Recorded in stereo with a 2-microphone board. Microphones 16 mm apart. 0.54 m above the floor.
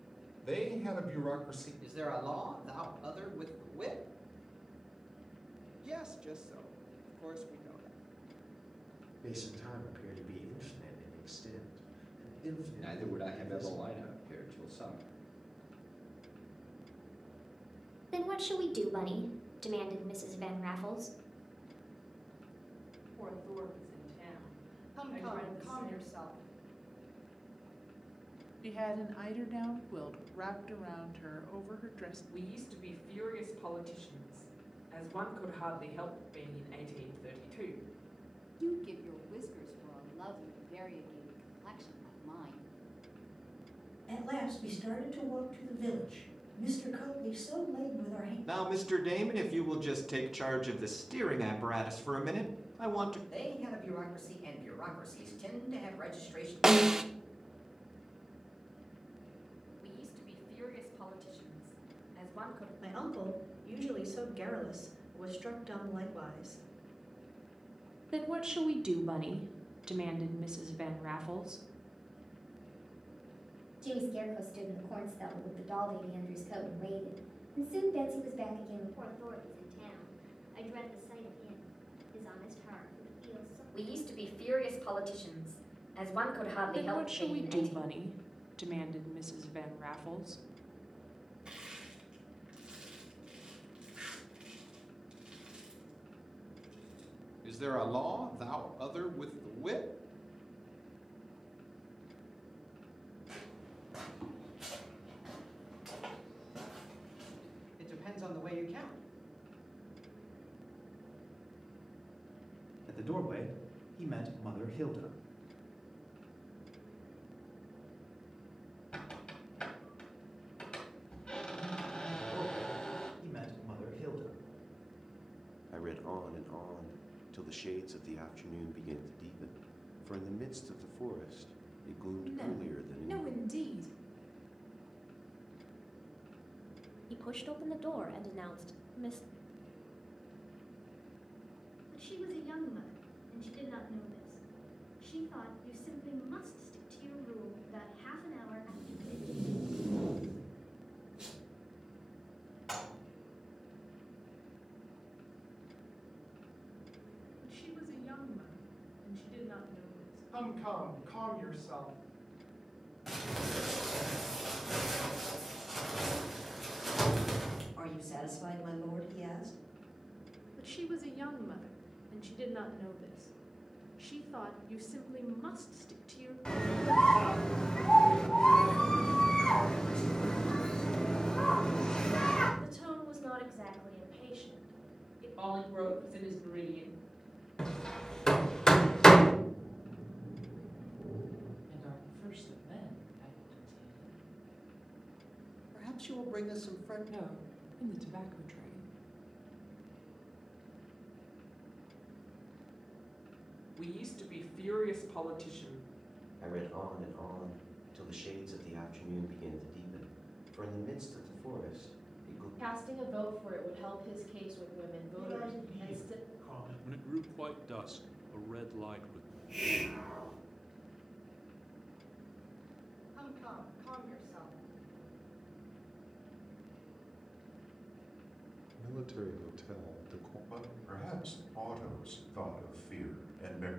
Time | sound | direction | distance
0.4 | a man speaking | 25° left (ahead or behind) | 1.9 m
1.8 | a man speaking | 65° right (ahead or behind) | 1.8 m
5.8 | a woman speaking | 45° right (ahead or behind) | 0.8 m
9.2 | a man speaking | 5° right (ahead or behind) | 1.3 m
12.8 | a man speaking | 25° left (ahead or behind) | 1.1 m
18.1 | a woman speaking | centre (ahead or behind) | 1.3 m
23.2 | a woman speaking | 30° right (ahead or behind) | 5 m
25.0 | a woman speaking | 5° left (ahead or behind) | 2 m
28.6 | a woman speaking | 30° left (ahead or behind) | 0.7 m
32.3 | a woman speaking | 30° left (ahead or behind) | 2.5 m
38.6 | a woman speaking | 15° right (ahead or behind) | 0.8 m
44.1 | a man speaking | 40° left (ahead or behind) | 4.5 m
48.5 | a man speaking | 10° right (ahead or behind) | 0.9 m
53.3 | a man speaking | 30° left (ahead or behind) | 3.5 m
56.6 | a snare drum | 25° right (ahead or behind) | 0.5 m
59.8 | a woman speaking | 20° left (ahead or behind) | 2 m
62.8 | a woman speaking | 30° right (ahead or behind) | 1.9 m
68.1 | a woman speaking | 40° right (ahead or behind) | 0.9 m
73.8 | a woman speaking | 40° right (ahead or behind) | 3.5 m
79.0 | a woman speaking | 50° right (ahead or behind) | 2 m
83.7 | a woman speaking | 50° left (ahead or behind) | 2.5 m
86.8 | a woman speaking | 25° right (ahead or behind) | 0.8 m
91.5 | crushing | 65° right (ahead or behind) | 2.5 m
97.4 | a man speaking | 10° right (ahead or behind) | 1.0 m
103.3 | footsteps | 30° right (ahead or behind) | 1.9 m
107.8 | a woman speaking | 65° right (ahead or behind) | 2.5 m
112.9 | a man speaking | 25° left (ahead or behind) | 1.2 m
118.9 | a squeak | 75° left (ahead or behind) | 1.9 m
122.1 | a man speaking | 65° right (ahead or behind) | 2 m
125.7 | a man speaking | 15° left (ahead or behind) | 0.6 m
132.2 | a woman speaking | 5° right (ahead or behind) | 1.5 m
137.1 | a woman speaking | 35° left (ahead or behind) | 0.8 m
141.9 | a woman speaking | 55° left (ahead or behind) | 2.5 m
148.7 | tape being pulled | 50° right (ahead or behind) | 3.5 m
152.7 | dishes clattering | centre (ahead or behind) | 2 m
157.4 | a woman speaking | centre (ahead or behind) | 2.5 m
160.3 | a woman speaking | 5° right (ahead or behind) | 4.5 m
163.1 | crumpling | centre (ahead or behind) | 2.5 m
167.8 | a woman speaking | 20° left (ahead or behind) | 4.5 m
170.6 | a woman speaking | 5° left (ahead or behind) | 1.3 m
176.4 | a scream | 65° left (ahead or behind) | 1.7 m
182.6 | a woman speaking | 40° right (ahead or behind) | 2 m
185.4 | a woman speaking | 75° right (ahead or behind) | 3.5 m
187.6 | hammering | 40° left (ahead or behind) | 1.0 m
189.5 | breathing | 25° right (ahead or behind) | 5 m
191.7 | a woman speaking | 15° left (ahead or behind) | 5 m
195.7 | a man speaking | 35° left (ahead or behind) | 1.0 m
197.1 | a woman speaking | 30° right (ahead or behind) | 1.3 m
203.8 | a woman speaking | 30° left (ahead or behind) | 1.3 m
206.4 | a man speaking | 35° right (ahead or behind) | 2.5 m
212.6 | a woman speaking | 70° right (ahead or behind) | 4 m
215.2 | a man speaking | 75° right (ahead or behind) | 3 m
216.8 | a man speaking | 15° right (ahead or behind) | 0.7 m
219.3 | a hiss | 20° right (ahead or behind) | 3 m
223.2 | a woman speaking | 80° right | 4.5 m
228.8 | a man speaking | 45° right (ahead or behind) | 1.1 m
230.5 | a man speaking | 50° left (ahead or behind) | 2 m